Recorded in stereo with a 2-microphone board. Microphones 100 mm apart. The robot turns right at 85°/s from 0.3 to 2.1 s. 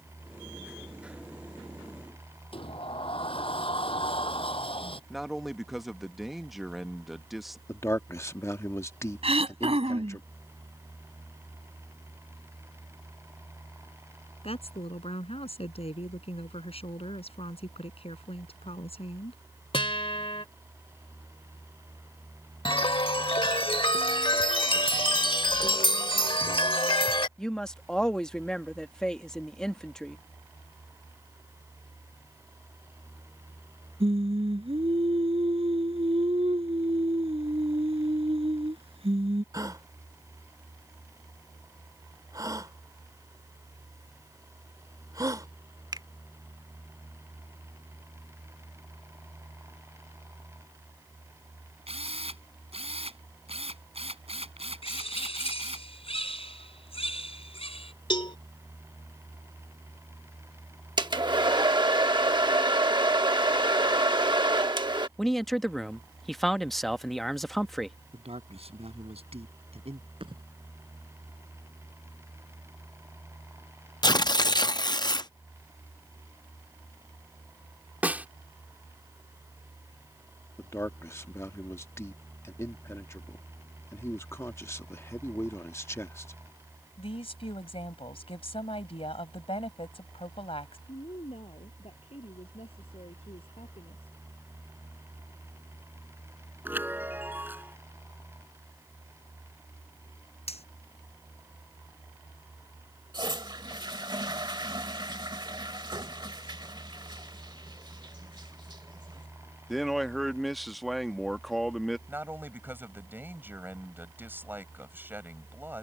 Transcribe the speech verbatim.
Not only because of the danger and uh, dis... The darkness about him was deep and impenetrable. That's the little brown house, said Davy, looking over her shoulder as Phronsie put it carefully into Polly's hand. You must always remember that Faye is in the infantry. When he entered the room, he found himself in the arms of Humphrey. The darkness about him was deep and in... The darkness about him was deep and impenetrable, and he was conscious of the heavy weight on his chest. These few examples give some idea of the benefits of prophylaxis. He knew now that Katie was necessary to his happiness. Then I heard Missus Langmore call the myth not only because of the danger and the dislike of shedding blood,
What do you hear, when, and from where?
2.5 s a sliding door: 60° left (ahead or behind)
5.1 s a man speaking: 5° right (ahead or behind)
7.7 s a man speaking: 25° left (ahead or behind)
9.2 s throat clearing: 80° right
14.4 s a woman speaking: 75° left (ahead or behind)
19.7 s a guitar: 60° left (ahead or behind)
22.6 s a chime: 60° left (ahead or behind)
27.4 s a woman speaking: 5° left (ahead or behind)
34.0 s singing: 70° right (ahead or behind)
39.5 s a gasp: 35° right (ahead or behind)
45.9 s a finger snap: 45° right (ahead or behind)
51.9 s a drill: 80° right
54.8 s a bird: 70° left (ahead or behind)
58.1 s a cowbell: 50° left (ahead or behind)
61.0 s a hair dryer: 50° right (ahead or behind)
65.2 s a man speaking: centre (ahead or behind)
68.1 s a man speaking: 85° right
70.2 s a thud: 60° right (ahead or behind)
74.0 s tearing paper: 45° left (ahead or behind)
78.0 s a snare drum: 15° right (ahead or behind)
80.6 s a man speaking: 25° left (ahead or behind)
87.0 s a woman speaking: 70° left (ahead or behind)
90.9 s a woman speaking: 65° left (ahead or behind)
96.7 s a chime: 20° right (ahead or behind)
100.5 s frying: 80° left
103.1 s a toilet flushing: 45° right (ahead or behind)
109.7 s a man speaking: centre (ahead or behind)
112.1 s a man speaking: 20° right (ahead or behind)